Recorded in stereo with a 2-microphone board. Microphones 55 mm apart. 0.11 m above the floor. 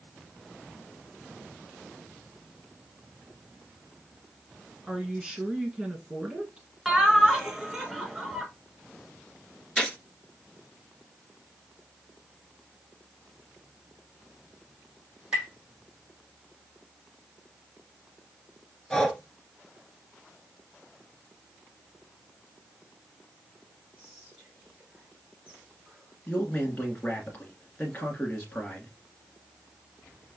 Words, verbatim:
Are you sure you can afford it? The old man blinked rapidly, then conquered his pride.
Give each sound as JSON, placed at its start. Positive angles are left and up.
{"t": 4.8, "sound": "a woman speaking", "side_deg": -15, "distance_m": 1.5}
{"t": 6.8, "sound": "laughter", "side_deg": 0, "distance_m": 1.5}
{"t": 9.8, "sound": "a gunshot", "side_deg": 15, "distance_m": 1.0}
{"t": 15.3, "sound": "tapping", "side_deg": -20, "distance_m": 3.5}
{"t": 18.9, "sound": "breathing", "side_deg": 10, "distance_m": 0.7}
{"t": 24.0, "sound": "whispering", "side_deg": -20, "distance_m": 1.8}
{"t": 26.3, "sound": "a man speaking", "side_deg": 25, "distance_m": 1.5}